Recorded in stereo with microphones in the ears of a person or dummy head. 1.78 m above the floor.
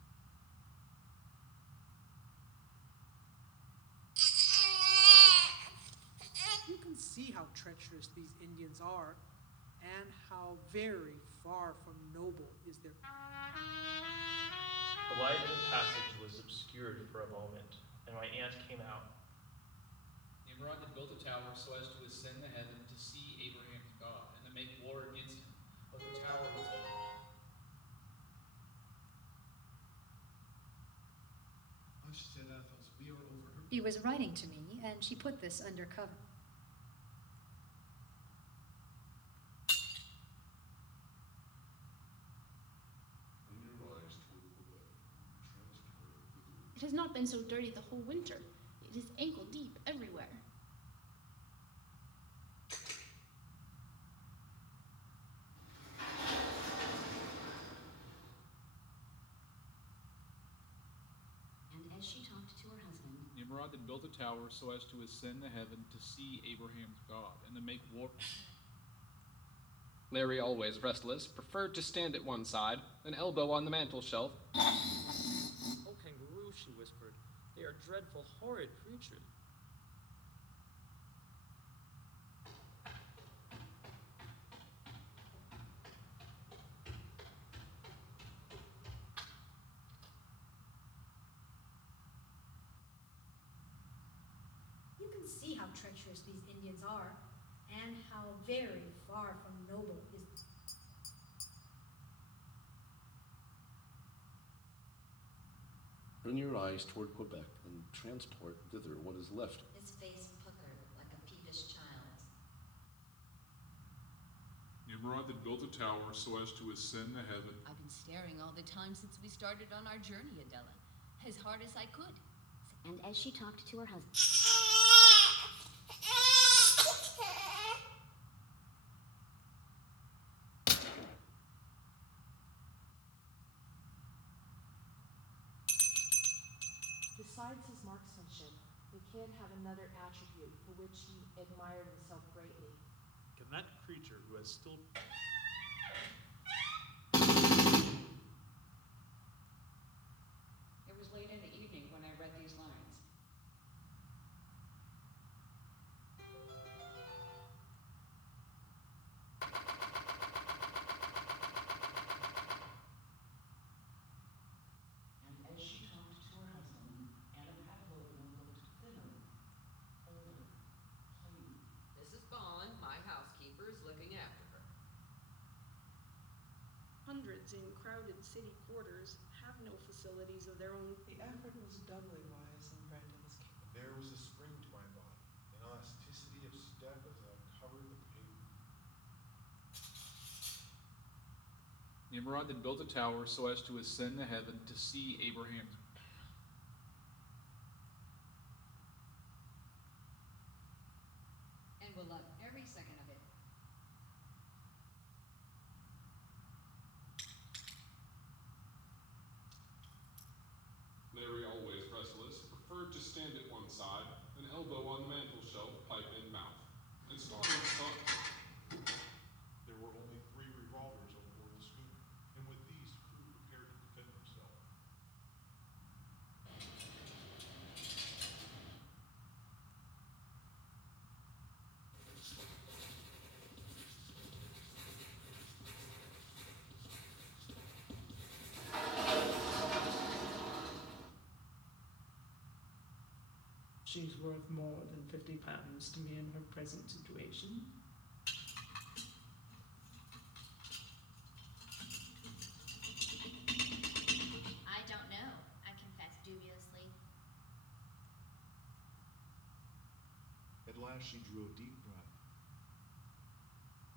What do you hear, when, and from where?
4.2 s a baby crying: 60° right (ahead or behind), 2.0 m
6.7 s a woman speaking: 65° right (ahead or behind), 0.7 m
13.0 s a trumpet: 65° left (ahead or behind), 1.4 m
15.1 s a man speaking: 10° right (ahead or behind), 5.5 m
20.4 s a man speaking: 35° left (ahead or behind), 8.5 m
26.0 s a piano: 30° left (ahead or behind), 9.5 m
32.0 s a man speaking: 75° left (ahead or behind), 4.5 m
33.7 s a woman speaking: 50° right (ahead or behind), 0.9 m
39.7 s breaking glass: 20° left (ahead or behind), 1.7 m
43.5 s a man speaking: 10° left (ahead or behind), 8.5 m
46.8 s a woman speaking: 55° right (ahead or behind), 1.2 m
52.7 s a camera shutter: 30° left (ahead or behind), 4 m
55.5 s a sliding door: 35° left (ahead or behind), 9 m
61.7 s a woman speaking: 70° left (ahead or behind), 5 m
63.3 s a man speaking: 30° left (ahead or behind), 0.6 m
68.2 s a cough: 15° right (ahead or behind), 0.8 m
70.1 s a man speaking: centre (ahead or behind), 0.6 m
74.5 s snoring: 60° left (ahead or behind), 1.2 m
75.8 s a man speaking: 60° right (ahead or behind), 0.8 m
82.5 s running footsteps: 10° left (ahead or behind), 6 m; by 89.1 s centre (ahead or behind), 16 m
89.2 s keys jangling: 10° right (ahead or behind), 3.5 m
95.0 s a woman speaking: 65° left (ahead or behind), 3 m
100.4 s tapping: 70° left (ahead or behind), 4 m
106.2 s a man speaking: 20° left (ahead or behind), 0.8 m
109.7 s a woman speaking: 45° left (ahead or behind), 7 m
114.9 s a man speaking: 65° left (ahead or behind), 1.3 m
117.7 s a woman speaking: 65° right (ahead or behind), 1.3 m
122.8 s a woman speaking: 20° left (ahead or behind), 0.9 m
124.1 s a baby crying: centre (ahead or behind), 3 m
130.7 s a gunshot: 50° left (ahead or behind), 0.7 m
135.7 s a bell: 15° left (ahead or behind), 1.0 m
137.2 s a woman speaking: 5° right (ahead or behind), 2.5 m
143.4 s a man speaking: 85° right, 1.1 m
144.9 s a squeak: 35° right (ahead or behind), 2.5 m
147.1 s a drill: 20° left (ahead or behind), 2 m
150.9 s a woman speaking: 25° left (ahead or behind), 7 m
156.2 s a piano: 20° left (ahead or behind), 10 m
159.4 s chopping: 55° left (ahead or behind), 5.5 m
165.2 s a woman speaking: 10° right (ahead or behind), 9 m
171.9 s a woman speaking: 70° left (ahead or behind), 2 m
177.1 s a woman speaking: 70° right (ahead or behind), 1.8 m
181.1 s a woman speaking: 15° right (ahead or behind), 5.5 m
183.6 s a man speaking: 10° right (ahead or behind), 6.5 m
189.7 s cutlery clinking: 40° left (ahead or behind), 5.5 m
192.1 s a man speaking: 20° left (ahead or behind), 1.0 m
195.9 s whispering: 5° left (ahead or behind), 4 m
201.8 s a woman speaking: 35° left (ahead or behind), 3 m
207.2 s crushing: 5° right (ahead or behind), 4 m
211.1 s a man speaking: 25° right (ahead or behind), 4 m
217.0 s dishes clattering: 80° left, 6 m
219.7 s a man speaking: 30° left (ahead or behind), 6 m
226.4 s a dropped coin: 45° left (ahead or behind), 3.5 m
231.9 s writing: 5° left (ahead or behind), 9.5 m
238.6 s a sliding door: 5° right (ahead or behind), 2.5 m
243.9 s a woman speaking: 60° left (ahead or behind), 1.8 m
248.3 s a rattle: 65° left (ahead or behind), 4.5 m
254.7 s a woman speaking: 85° left, 3 m
260.7 s a man speaking: 25° right (ahead or behind), 1.7 m